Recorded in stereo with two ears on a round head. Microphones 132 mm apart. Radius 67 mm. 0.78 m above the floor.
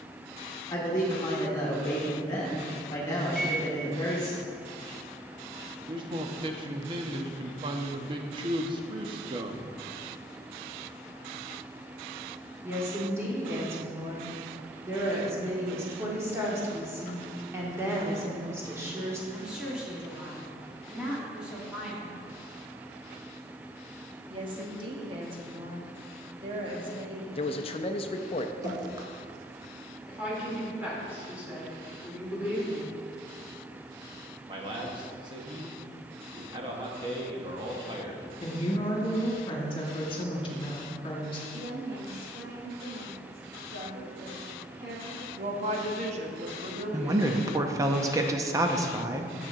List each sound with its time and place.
0.7 s a man speaking: 25° left (ahead or behind), 1.3 m
3.4 s a microwave: centre (ahead or behind), 0.9 m
5.9 s a man speaking: 30° right (ahead or behind), 0.8 m
12.6 s a woman speaking: 20° right (ahead or behind), 1.7 m
19.3 s a woman speaking: 5° right (ahead or behind), 1.6 m
24.3 s a woman speaking: 30° right (ahead or behind), 1.2 m
27.3 s a man speaking: 40° left (ahead or behind), 0.5 m
28.6 s dripping: 25° right (ahead or behind), 1.6 m
30.1 s a woman speaking: 10° right (ahead or behind), 3 m
34.5 s a man speaking: 30° right (ahead or behind), 1.2 m
38.4 s a woman speaking: 35° left (ahead or behind), 1.7 m
41.5 s a woman speaking: 70° right (ahead or behind), 2.5 m
45.4 s a woman speaking: 45° right (ahead or behind), 1.0 m
46.9 s a woman speaking: 20° right (ahead or behind), 0.7 m